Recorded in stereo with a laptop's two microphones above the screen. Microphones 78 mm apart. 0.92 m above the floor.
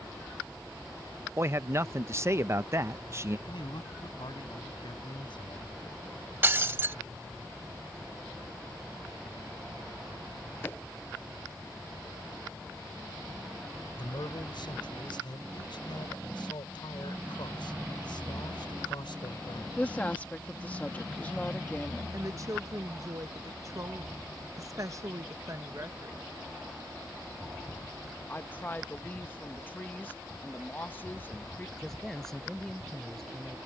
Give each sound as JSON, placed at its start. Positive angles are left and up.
{"t": 1.4, "sound": "a man speaking", "side_deg": -35}
{"t": 3.5, "sound": "a man speaking", "side_deg": 80}
{"t": 6.4, "sound": "breaking glass", "side_deg": -30}
{"t": 10.6, "sound": "a thud", "side_deg": 30}
{"t": 13.9, "sound": "a man speaking", "side_deg": 80}
{"t": 19.8, "sound": "a woman speaking", "side_deg": 20}
{"t": 22.1, "sound": "a woman speaking", "side_deg": -45}
{"t": 28.3, "sound": "a woman speaking", "side_deg": 25}
{"t": 31.8, "sound": "a man speaking", "side_deg": 5}